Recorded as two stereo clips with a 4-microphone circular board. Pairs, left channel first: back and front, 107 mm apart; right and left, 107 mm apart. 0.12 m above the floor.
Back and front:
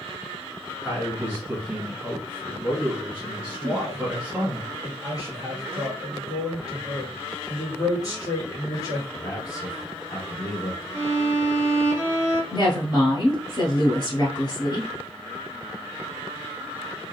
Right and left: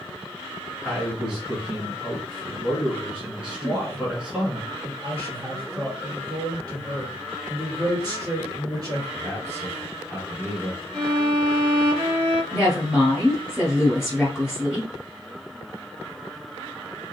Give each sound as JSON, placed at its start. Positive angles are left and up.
{"t": 0.8, "sound": "a man speaking", "azimuth_deg": 30, "distance_m": 1.7}
{"t": 3.6, "sound": "a man speaking", "azimuth_deg": 130, "distance_m": 2.5}
{"t": 9.2, "sound": "a man speaking", "azimuth_deg": 140, "distance_m": 2.0}
{"t": 10.9, "sound": "a violin", "azimuth_deg": 55, "distance_m": 2.5}
{"t": 12.5, "sound": "a woman speaking", "azimuth_deg": 175, "distance_m": 1.3}